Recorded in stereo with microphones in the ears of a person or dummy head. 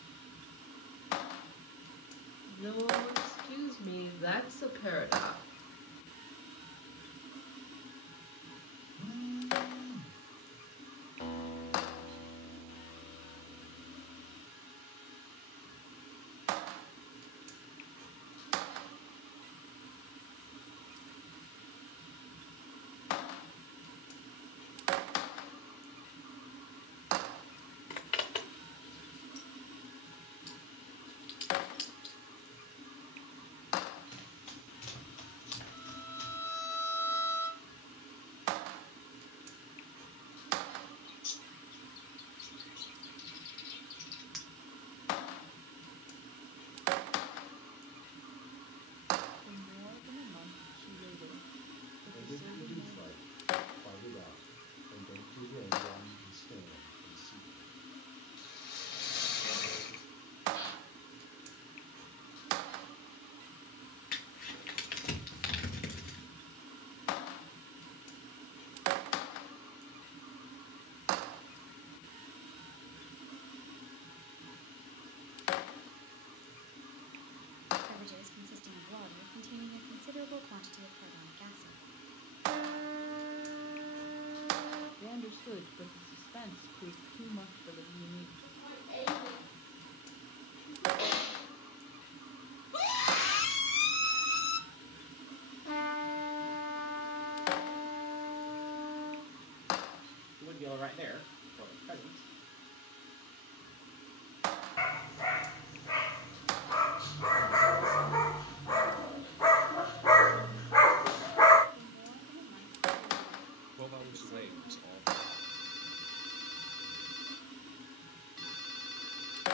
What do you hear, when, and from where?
2.5 s a woman speaking: 55° left (ahead or behind), 3 m; by 5.4 s 65° left (ahead or behind), 1.2 m
8.9 s a phone buzzing: 15° left (ahead or behind), 3.5 m
11.2 s a guitar: 45° left (ahead or behind), 1.0 m
27.9 s a zipper: 30° left (ahead or behind), 0.9 m
34.1 s running footsteps: 40° left (ahead or behind), 2 m; by 36.4 s 60° left (ahead or behind), 2.0 m
35.7 s a violin: 20° left (ahead or behind), 0.7 m
41.0 s a bird: 60° left (ahead or behind), 1.1 m
44.3 s a clink: 5° left (ahead or behind), 0.7 m
49.5 s a woman speaking: 20° right (ahead or behind), 0.7 m
52.1 s a man speaking: 45° left (ahead or behind), 2.5 m
58.4 s a whoosh: 55° left (ahead or behind), 1.2 m
60.5 s a gasp: 25° left (ahead or behind), 4 m
64.1 s crumpling: 55° left (ahead or behind), 1.1 m
77.9 s a woman speaking: 40° right (ahead or behind), 1.0 m
82.5 s a trumpet: 15° right (ahead or behind), 1.2 m
85.0 s a woman speaking: 15° left (ahead or behind), 0.6 m
88.4 s laughter: 65° left (ahead or behind), 2.5 m
91.0 s a snare drum: 40° left (ahead or behind), 2.5 m
92.7 s a scream: 70° left (ahead or behind), 2.5 m
95.7 s a trumpet: 50° left (ahead or behind), 2.5 m
100.4 s a man speaking: centre (ahead or behind), 1.5 m
104.8 s a dog barking: 25° left (ahead or behind), 1.1 m
111.8 s a woman speaking: 55° right (ahead or behind), 1.2 m
113.8 s a man speaking: 45° right (ahead or behind), 0.8 m
115.1 s a ringtone: 10° left (ahead or behind), 1.6 m